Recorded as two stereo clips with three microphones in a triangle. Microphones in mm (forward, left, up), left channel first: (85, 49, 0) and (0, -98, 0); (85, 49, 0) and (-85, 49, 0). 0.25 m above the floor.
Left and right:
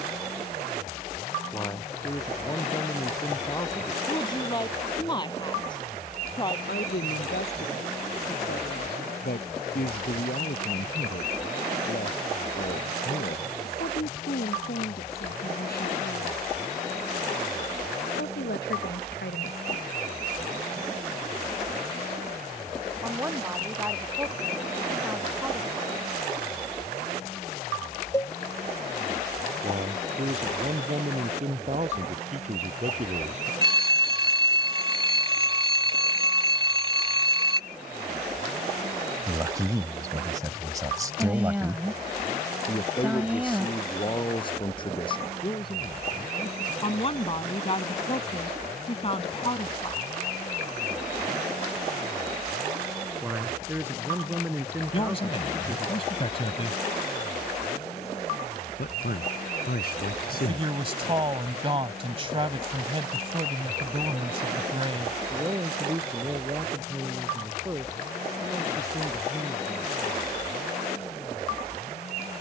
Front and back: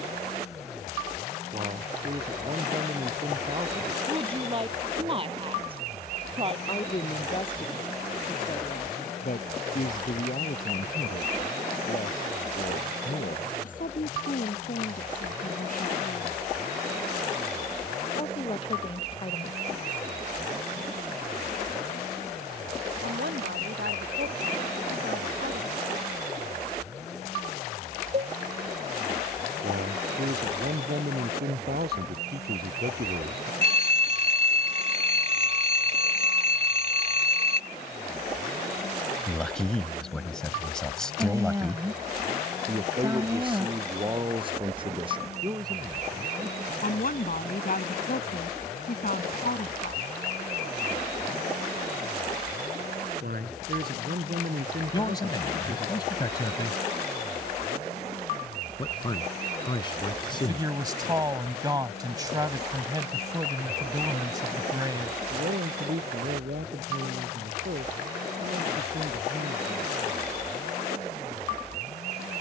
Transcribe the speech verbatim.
Well, here's one hundred ten thousand. Would you like my hat? But I didn't investigate, he said. But is the reality intended? Less or more? seventeen things, Captain Hastings. Elsie let her drink itemized. On one body died of a cold spell, found tidal wave. Well, here's one hundred ten thousand of teachers at Depulars. Lucky was what he said to himself. Still Diane. Lucky. He failed to receive laurels from tradition. Yours and mine. On one body died of a culprit, he found a powder spot. Why, there isn't one hundred ten thousand teachers. Close protection, I think. What fun. I should like to see him. The figure was tall and gaunt and shrouded from head to foot in the habiliments of the grave. The way introduced the more rapid polynesian at first, now she seemed to hang on.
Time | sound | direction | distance
1.5 | a man speaking | 130° left | ?
4.1 | a woman speaking | 120° left | ?
6.7 | a woman speaking | 60° left | ?
9.2 | a man speaking | 35° left | ?
13.6 | a woman speaking | 35° left | ?
18.1 | a woman speaking | 60° left | ?
23.0 | a woman speaking | 165° left | ?
28.1 | a cowbell | 130° left | ?
29.6 | a man speaking | 165° right | ?
33.6 | a phone ringing | 160° right | ?
39.3 | a man speaking | 80° right | ?
41.2 | a woman speaking | 175° left | ?
42.7 | a man speaking | 120° left | ?
45.4 | a man speaking | 115° left | ?
46.8 | a woman speaking | 10° left | ?
53.2 | a man speaking | 165° left | ?
54.9 | a man speaking | 45° left | ?
58.8 | a man speaking | 60° left | ?
60.3 | a man speaking | 135° right | ?
65.3 | a man speaking | 170° left | ?